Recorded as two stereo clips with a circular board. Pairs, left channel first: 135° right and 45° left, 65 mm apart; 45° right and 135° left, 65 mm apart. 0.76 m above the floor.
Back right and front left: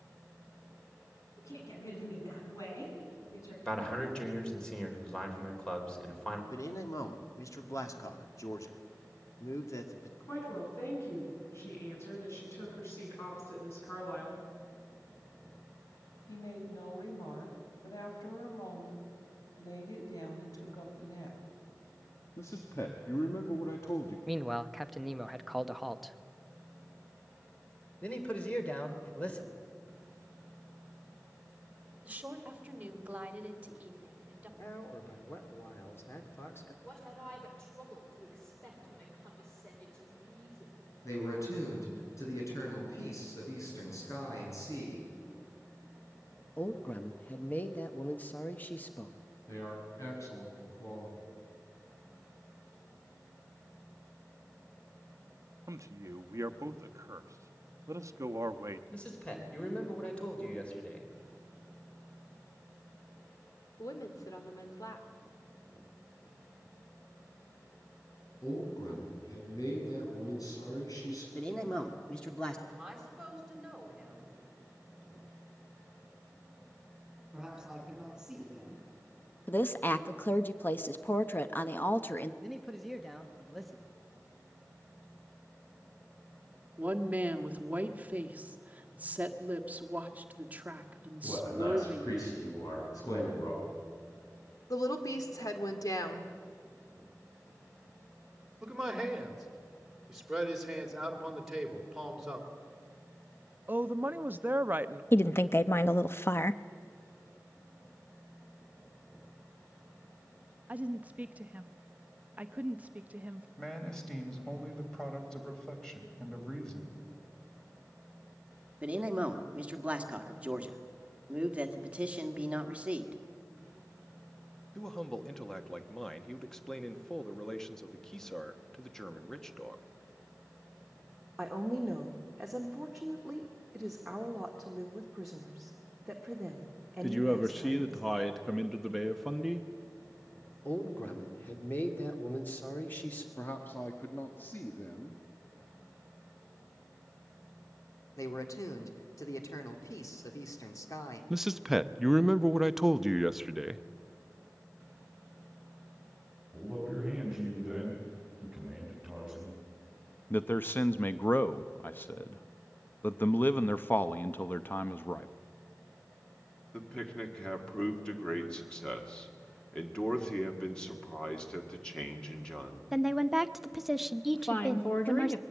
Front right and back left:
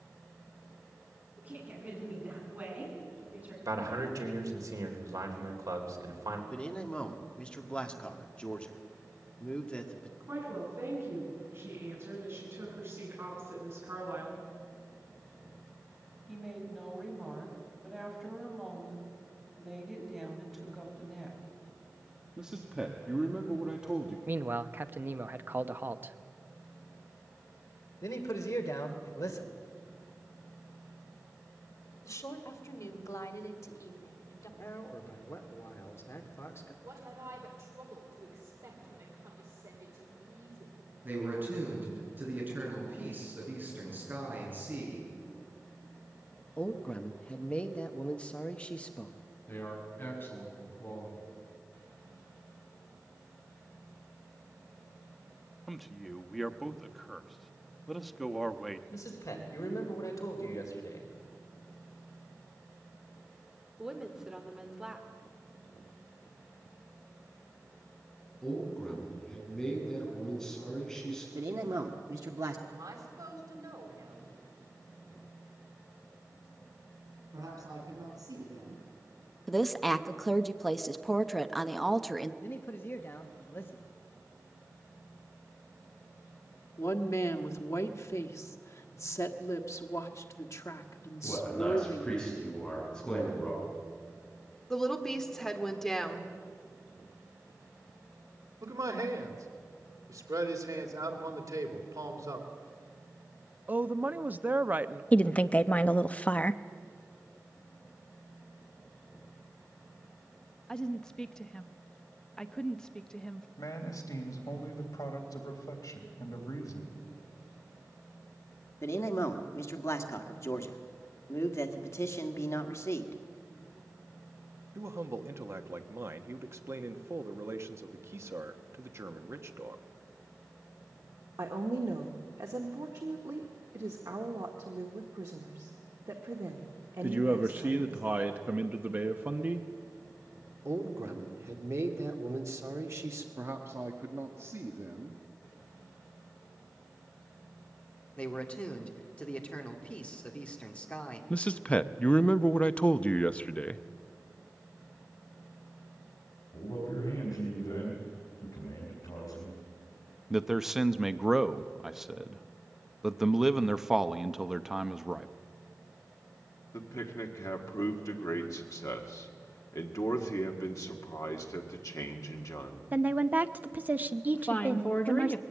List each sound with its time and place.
1.4 s a woman speaking: 165° right, 7.5 m
3.6 s a man speaking: 150° left, 3.5 m
6.5 s a man speaking: 115° right, 1.9 m
10.2 s a woman speaking: straight behind, 9 m
16.3 s a woman speaking: 140° right, 5.5 m
22.4 s a man speaking: 150° right, 1.7 m
24.3 s a man speaking: 135° left, 0.7 m
28.0 s a man speaking: 65° right, 2.5 m
32.0 s a woman speaking: 20° right, 2 m
34.6 s a man speaking: 85° right, 2.5 m
36.8 s a woman speaking: 150° left, 2.5 m
41.0 s a man speaking: 170° right, 8.5 m
46.6 s a man speaking: 100° right, 1.0 m
49.5 s a man speaking: 100° right, 6 m
55.7 s a man speaking: 45° left, 0.8 m
58.9 s a man speaking: 65° right, 4 m
63.8 s a woman speaking: 145° right, 2.5 m
68.4 s a man speaking: 125° right, 7.5 m
71.3 s a man speaking: 150° left, 1.4 m
72.7 s a woman speaking: 135° left, 5 m
77.3 s a man speaking: 125° left, 8 m
79.5 s a woman speaking: 135° right, 0.8 m
82.4 s a man speaking: 40° right, 1.2 m
86.8 s a woman speaking: 15° right, 1.4 m
91.2 s a man speaking: 120° right, 7.5 m
94.7 s a woman speaking: 125° right, 2 m
98.6 s a man speaking: 130° left, 3 m
103.7 s a woman speaking: 85° left, 0.7 m
105.1 s a woman speaking: 105° right, 0.6 m
110.7 s a woman speaking: 25° left, 0.9 m
113.6 s a man speaking: 50° right, 3 m
118.8 s a man speaking: 20° right, 1.6 m
124.8 s a man speaking: 145° left, 1.2 m
131.4 s a woman speaking: 130° left, 1.6 m
137.0 s a man speaking: 135° left, 0.8 m
140.7 s a man speaking: 165° left, 2.5 m
143.4 s a man speaking: 175° left, 1.2 m
148.2 s a man speaking: 115° right, 2 m
151.3 s a man speaking: 25° right, 0.5 m
156.5 s a man speaking: 35° right, 4.5 m
160.3 s a man speaking: 150° right, 0.6 m
166.7 s a man speaking: 60° right, 1.7 m
172.9 s a woman speaking: 125° left, 0.7 m
174.3 s a woman speaking: 90° right, 0.9 m